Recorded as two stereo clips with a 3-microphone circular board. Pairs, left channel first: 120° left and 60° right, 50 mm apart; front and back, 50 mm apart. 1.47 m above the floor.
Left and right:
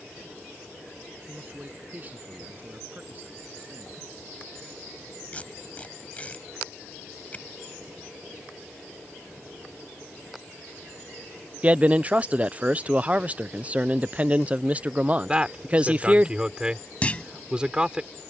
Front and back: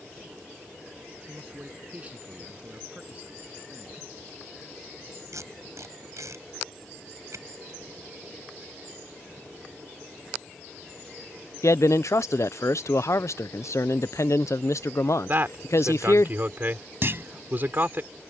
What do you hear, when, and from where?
1.2 s a man speaking: 115° right; by 4.0 s 120° right
5.3 s tape being pulled: 175° right
11.6 s a man speaking: straight ahead
15.3 s a man speaking: 135° right
17.0 s a clunk: 175° left